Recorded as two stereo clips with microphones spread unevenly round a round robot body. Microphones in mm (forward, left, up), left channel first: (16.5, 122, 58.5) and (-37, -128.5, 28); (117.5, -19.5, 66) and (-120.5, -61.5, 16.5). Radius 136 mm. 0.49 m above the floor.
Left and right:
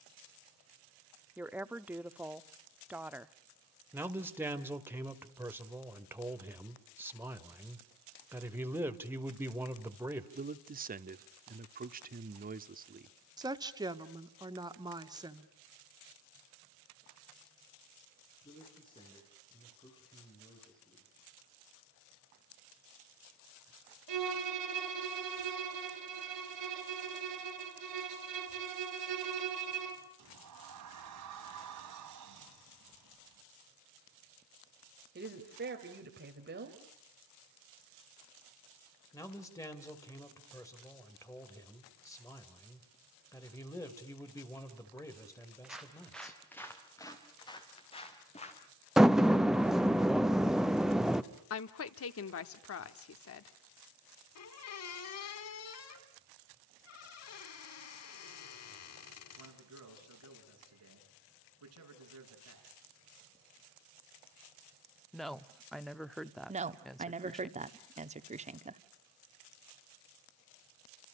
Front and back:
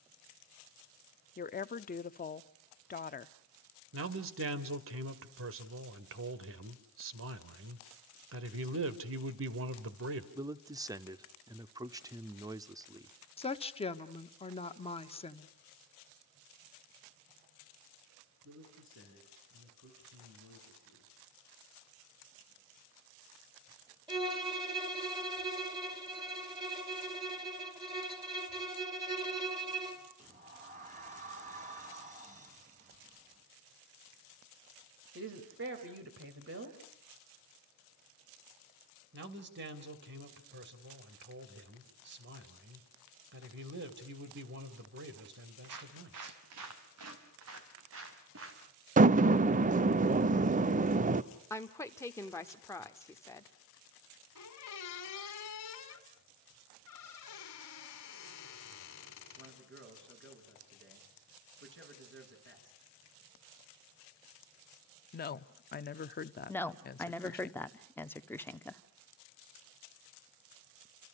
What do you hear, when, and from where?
1.4 s a woman speaking: 35° right, 0.7 m
3.9 s a man speaking: straight behind, 1.7 m
10.3 s a man speaking: 120° right, 0.9 m
13.4 s a woman speaking: 55° right, 1.4 m
18.4 s a man speaking: 150° left, 6.5 m
24.1 s a violin: 95° right, 3.5 m
30.2 s a sliding door: 110° right, 3.5 m
35.1 s a woman speaking: 145° right, 2.5 m
39.1 s a man speaking: 160° left, 3 m
45.6 s footsteps: 170° left, 3.5 m; by 48.6 s 145° left, 5 m
49.0 s a door slam: straight behind, 0.7 m
51.5 s a woman speaking: 95° left, 1.2 m
54.4 s a squeak: 45° left, 3 m
59.4 s a man speaking: 130° right, 6.5 m
65.1 s a woman speaking: 25° right, 0.8 m
66.5 s a woman speaking: 85° right, 1.1 m